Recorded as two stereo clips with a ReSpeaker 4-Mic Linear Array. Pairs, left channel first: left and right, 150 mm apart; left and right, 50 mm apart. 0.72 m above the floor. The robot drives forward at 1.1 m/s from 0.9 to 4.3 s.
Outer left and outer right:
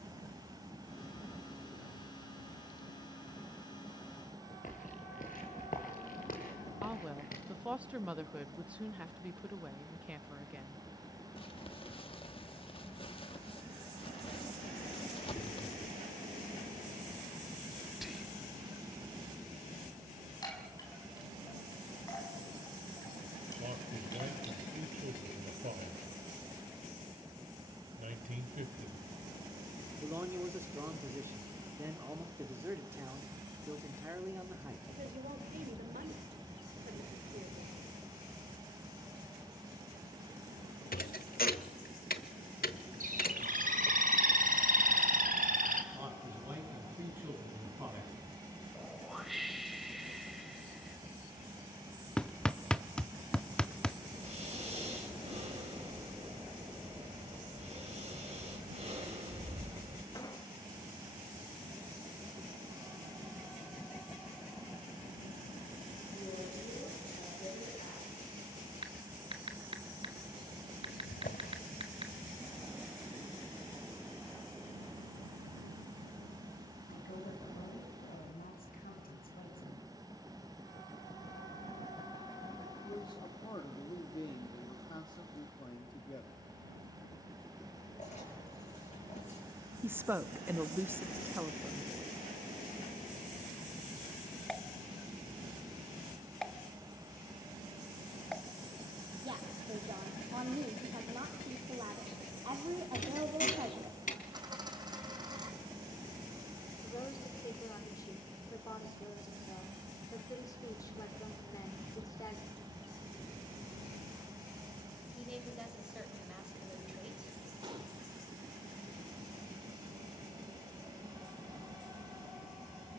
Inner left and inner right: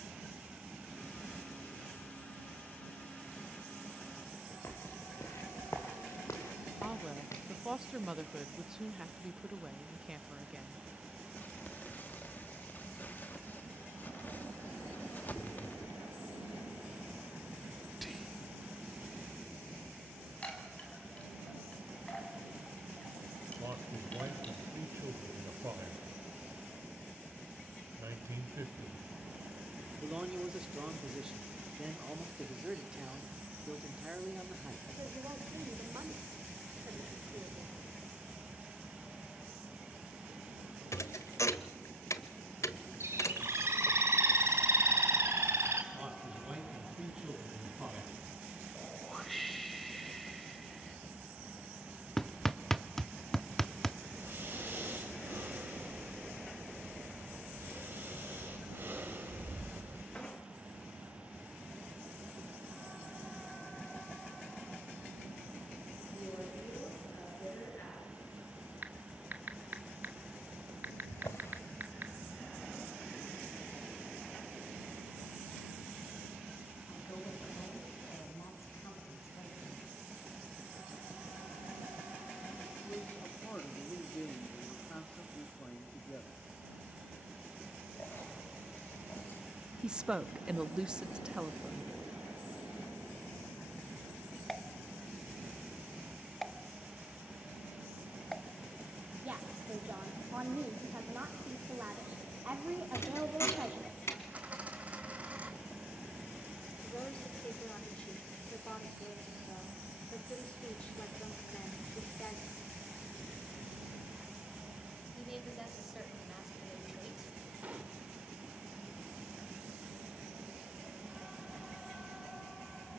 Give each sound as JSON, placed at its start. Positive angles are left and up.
{"t": 4.6, "sound": "footsteps", "side_deg": 60, "distance_m": 5.5}
{"t": 6.8, "sound": "a woman speaking", "side_deg": -10, "distance_m": 0.5}
{"t": 11.4, "sound": "crumpling", "side_deg": 40, "distance_m": 1.0}
{"t": 18.0, "sound": "whispering", "side_deg": 0, "distance_m": 0.7}
{"t": 20.4, "sound": "a chime", "side_deg": 25, "distance_m": 5.5}
{"t": 23.6, "sound": "a man speaking", "side_deg": -65, "distance_m": 3.0}
{"t": 30.0, "sound": "a man speaking", "side_deg": -15, "distance_m": 1.5}
{"t": 34.9, "sound": "a woman speaking", "side_deg": -75, "distance_m": 2.0}
{"t": 40.9, "sound": "a thud", "side_deg": 85, "distance_m": 1.1}
{"t": 43.0, "sound": "a bird", "side_deg": -65, "distance_m": 2.5}
{"t": 45.9, "sound": "a man speaking", "side_deg": -15, "distance_m": 6.5}
{"t": 48.8, "sound": "a whoosh", "side_deg": 0, "distance_m": 1.8}
{"t": 52.2, "sound": "hammering", "side_deg": 5, "distance_m": 0.7}
{"t": 54.1, "sound": "breathing", "side_deg": -45, "distance_m": 4.5}
{"t": 60.1, "sound": "an explosion", "side_deg": 25, "distance_m": 1.1}
{"t": 66.1, "sound": "a woman speaking", "side_deg": 50, "distance_m": 9.5}
{"t": 68.8, "sound": "typing on a keyboard", "side_deg": -40, "distance_m": 1.7}
{"t": 71.1, "sound": "a drawer", "side_deg": 65, "distance_m": 1.3}
{"t": 76.9, "sound": "a woman speaking", "side_deg": 80, "distance_m": 5.0}
{"t": 82.7, "sound": "a man speaking", "side_deg": 30, "distance_m": 1.2}
{"t": 88.0, "sound": "writing", "side_deg": 50, "distance_m": 9.5}
{"t": 89.8, "sound": "a woman speaking", "side_deg": -15, "distance_m": 0.6}
{"t": 94.5, "sound": "a pop", "side_deg": 5, "distance_m": 1.1}
{"t": 99.2, "sound": "a woman speaking", "side_deg": -30, "distance_m": 1.6}
{"t": 102.9, "sound": "a thud", "side_deg": 60, "distance_m": 2.5}
{"t": 104.3, "sound": "a dropped coin", "side_deg": -30, "distance_m": 2.0}
{"t": 106.8, "sound": "a woman speaking", "side_deg": 25, "distance_m": 3.0}
{"t": 115.0, "sound": "a woman speaking", "side_deg": -5, "distance_m": 4.0}
{"t": 117.6, "sound": "a gunshot", "side_deg": -30, "distance_m": 2.0}